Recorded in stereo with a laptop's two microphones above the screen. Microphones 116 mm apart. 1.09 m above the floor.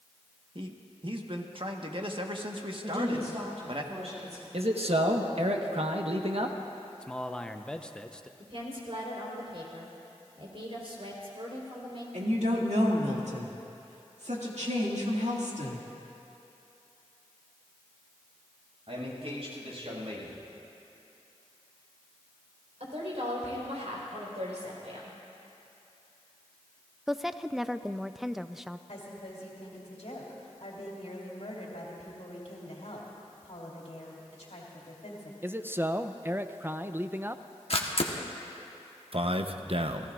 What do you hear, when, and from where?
0.6 s a man speaking: 50° right (ahead or behind), 1.4 m
2.8 s a woman speaking: 65° right (ahead or behind), 6.5 m
4.5 s a man speaking: 60° right (ahead or behind), 1.3 m
7.0 s a man speaking: 5° left (ahead or behind), 0.8 m
8.4 s a woman speaking: 55° right (ahead or behind), 4 m
12.1 s a woman speaking: 75° right (ahead or behind), 2 m
18.9 s a man speaking: 60° right (ahead or behind), 6 m
22.8 s a woman speaking: 70° right (ahead or behind), 4.5 m
27.1 s a woman speaking: 5° right (ahead or behind), 0.5 m
28.9 s a woman speaking: 75° left (ahead or behind), 3 m
35.4 s a man speaking: 20° right (ahead or behind), 0.5 m
37.7 s a camera shutter: 60° left (ahead or behind), 1.3 m
39.1 s a man speaking: 55° right (ahead or behind), 0.9 m